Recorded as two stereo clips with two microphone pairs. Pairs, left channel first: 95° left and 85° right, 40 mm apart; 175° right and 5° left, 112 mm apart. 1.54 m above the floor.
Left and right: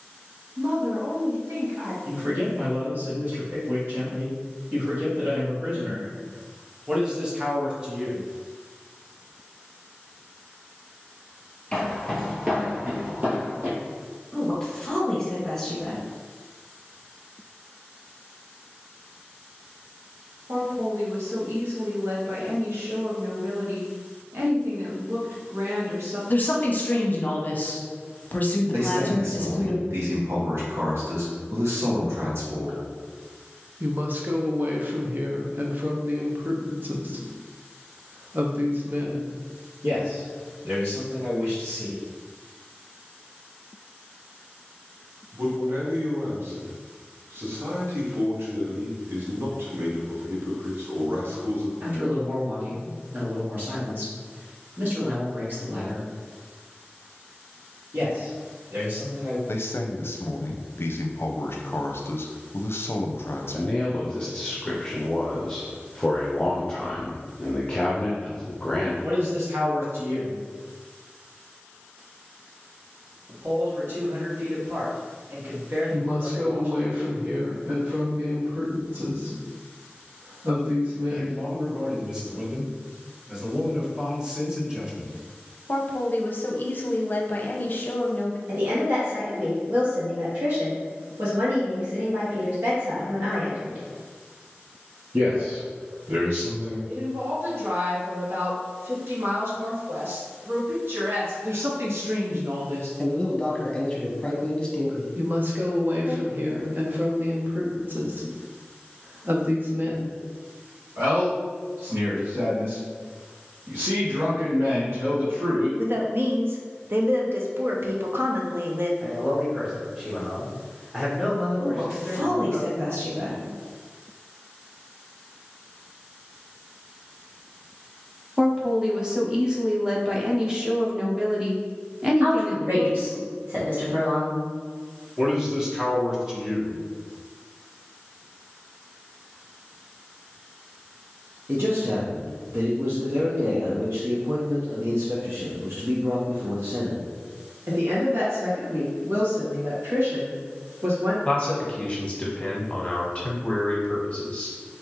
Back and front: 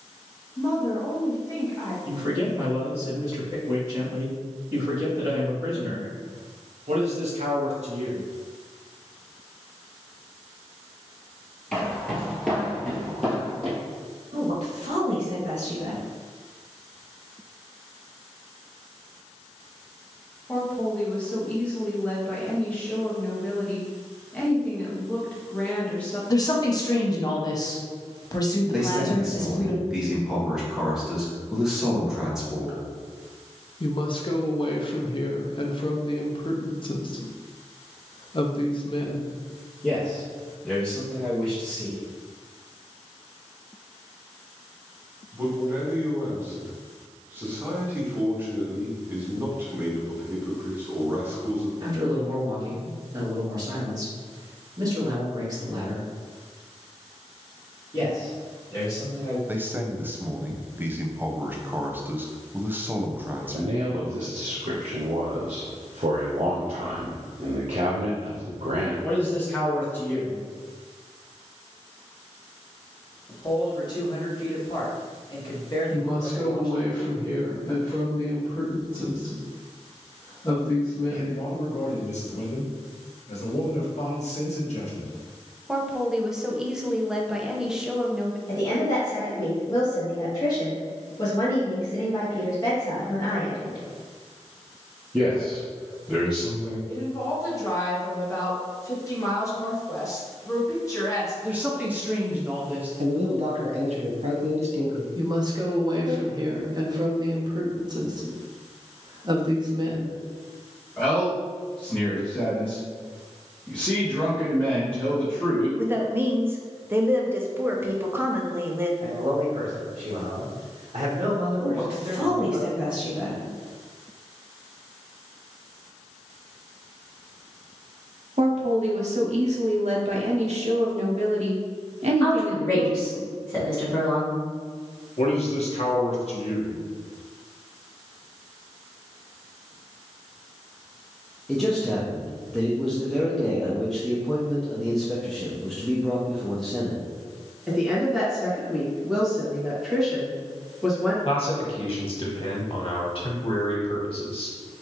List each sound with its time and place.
0.6 s a woman speaking: 115° right, 0.9 m
2.0 s a man speaking: 60° right, 2.0 m
6.9 s a man speaking: 20° right, 1.0 m
11.7 s footsteps: 120° left, 1.6 m; by 13.8 s 85° right, 2.5 m
14.3 s a woman speaking: 5° left, 2.0 m
20.5 s a woman speaking: 95° right, 1.3 m
26.3 s a woman speaking: 135° left, 0.8 m
28.7 s a man speaking: 80° right, 1.5 m
33.8 s a woman speaking: 130° right, 0.7 m
39.8 s a man speaking: 90° right, 1.3 m
45.3 s a man speaking: 65° right, 1.4 m
51.8 s a man speaking: 50° right, 1.5 m
57.9 s a man speaking: 115° right, 1.9 m
59.5 s a man speaking: 80° left, 0.6 m
63.5 s a man speaking: 20° left, 0.6 m
69.0 s a man speaking: 100° right, 0.9 m
73.3 s a man speaking: 120° right, 1.4 m
75.9 s a woman speaking: 115° right, 1.2 m
81.1 s a man speaking: 160° right, 1.2 m
85.7 s a woman speaking: 95° left, 0.6 m
88.5 s a woman speaking: 115° right, 1.3 m
95.1 s a man speaking: 75° right, 1.1 m
96.9 s a woman speaking: 110° right, 1.4 m
101.4 s a woman speaking: 75° right, 0.6 m
103.0 s a man speaking: 15° left, 1.1 m
105.2 s a woman speaking: 50° right, 0.9 m
111.0 s a man speaking: 95° right, 1.5 m
115.8 s a woman speaking: 65° right, 0.6 m
119.0 s a man speaking: 15° right, 1.5 m
121.6 s a woman speaking: 75° right, 1.4 m
128.4 s a woman speaking: 15° right, 0.8 m
132.2 s a woman speaking: 120° right, 1.7 m
135.2 s a man speaking: 160° right, 0.9 m
141.5 s a man speaking: 90° right, 0.7 m
147.7 s a woman speaking: 85° right, 1.6 m
151.2 s a man speaking: 155° left, 1.2 m